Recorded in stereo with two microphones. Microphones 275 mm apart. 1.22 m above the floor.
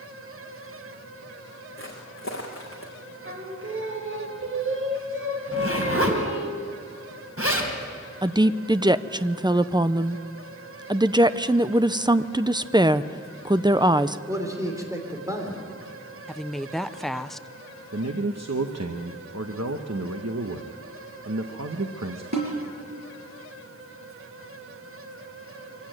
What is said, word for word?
A deep dejection fell upon them, a dejection that would have sunk to despair could their eyes. What does he expect to find? Having made that fast, the negatives so obtained are developed in the regular way, and the positive prints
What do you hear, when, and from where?
1.8 s footsteps: 45° left (ahead or behind), 5 m; by 2.9 s 55° left (ahead or behind), 5 m
3.2 s singing: 45° right (ahead or behind), 2.5 m
5.5 s a zipper: 55° right (ahead or behind), 3 m
8.2 s a woman speaking: 15° right (ahead or behind), 0.5 m
14.3 s a man speaking: 10° right (ahead or behind), 3 m
16.3 s a woman speaking: centre (ahead or behind), 0.6 m
17.9 s a man speaking: 70° right (ahead or behind), 1.0 m
22.3 s a snare drum: 80° right, 5 m